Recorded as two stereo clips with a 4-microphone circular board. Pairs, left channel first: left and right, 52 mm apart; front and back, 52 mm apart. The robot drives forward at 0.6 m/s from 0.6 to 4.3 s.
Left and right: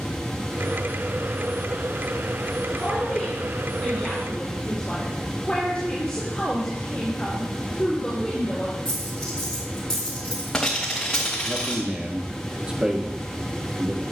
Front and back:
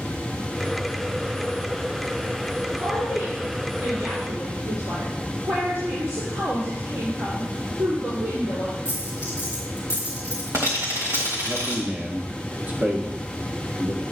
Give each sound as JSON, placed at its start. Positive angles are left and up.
{"t": 2.7, "sound": "a woman speaking", "azimuth_deg": 155, "distance_m": 2.5}
{"t": 8.8, "sound": "a dropped coin", "azimuth_deg": 170, "distance_m": 2.5}
{"t": 11.4, "sound": "a man speaking", "azimuth_deg": -145, "distance_m": 1.5}